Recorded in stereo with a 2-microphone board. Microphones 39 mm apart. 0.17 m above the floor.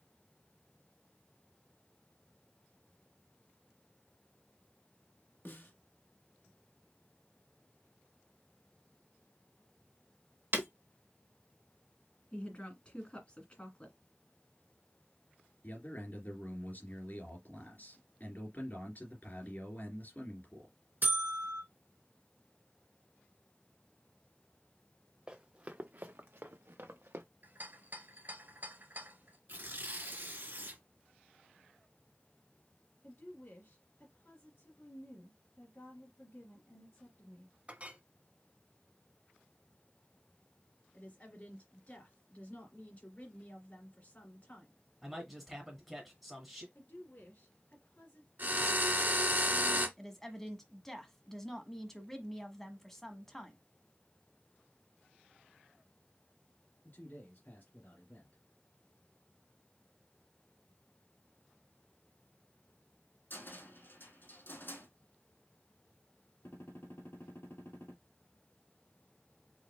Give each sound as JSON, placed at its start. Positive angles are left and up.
{"t": 5.5, "sound": "a snare drum", "side_deg": 65, "distance_m": 1.1}
{"t": 10.5, "sound": "breaking glass", "side_deg": -70, "distance_m": 1.2}
{"t": 12.3, "sound": "a woman speaking", "side_deg": 30, "distance_m": 2.0}
{"t": 15.6, "sound": "a man speaking", "side_deg": 50, "distance_m": 3.0}
{"t": 21.0, "sound": "a buzzer", "side_deg": -50, "distance_m": 1.8}
{"t": 25.3, "sound": "running footsteps", "side_deg": -25, "distance_m": 0.9}
{"t": 27.4, "sound": "a rattle", "side_deg": -50, "distance_m": 1.0}
{"t": 29.5, "sound": "tearing paper", "side_deg": -55, "distance_m": 1.5}
{"t": 33.0, "sound": "a woman speaking", "side_deg": 60, "distance_m": 2.5}
{"t": 37.7, "sound": "a clink", "side_deg": -30, "distance_m": 0.9}
{"t": 40.9, "sound": "a woman speaking", "side_deg": 45, "distance_m": 2.0}
{"t": 45.0, "sound": "a man speaking", "side_deg": 0, "distance_m": 1.6}
{"t": 46.8, "sound": "a woman speaking", "side_deg": 55, "distance_m": 2.5}
{"t": 48.4, "sound": "a drill", "side_deg": -50, "distance_m": 1.8}
{"t": 50.0, "sound": "a woman speaking", "side_deg": 10, "distance_m": 1.0}
{"t": 56.8, "sound": "a man speaking", "side_deg": 55, "distance_m": 2.0}
{"t": 63.3, "sound": "a cupboard door", "side_deg": 60, "distance_m": 2.5}
{"t": 66.5, "sound": "a gunshot", "side_deg": 75, "distance_m": 1.7}